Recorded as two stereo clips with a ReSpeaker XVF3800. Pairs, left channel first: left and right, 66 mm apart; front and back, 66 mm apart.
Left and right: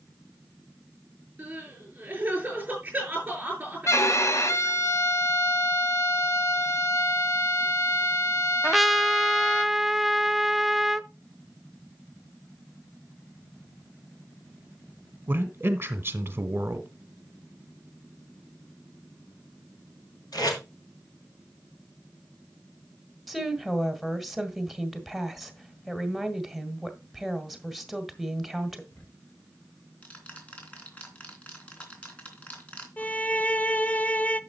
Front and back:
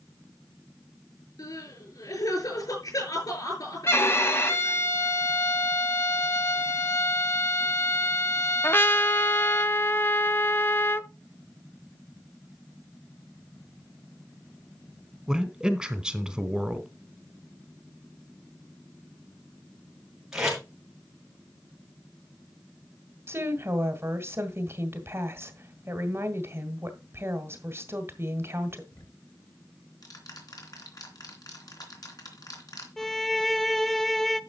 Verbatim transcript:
Oh, God. What an entrance into the world. Soon, however, something came to pass that reminded him what perils were still to be encountered.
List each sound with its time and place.
1.4 s crying: 25° right, 6 m
3.9 s a violin: 45° left, 1.0 m
8.6 s a trumpet: 5° right, 0.5 m
15.3 s a man speaking: 110° right, 1.1 m
20.3 s tape being pulled: 100° left, 6 m
23.3 s a woman speaking: straight behind, 1.6 m
28.9 s ticking: 20° left, 3 m
33.0 s a violin: 85° left, 0.5 m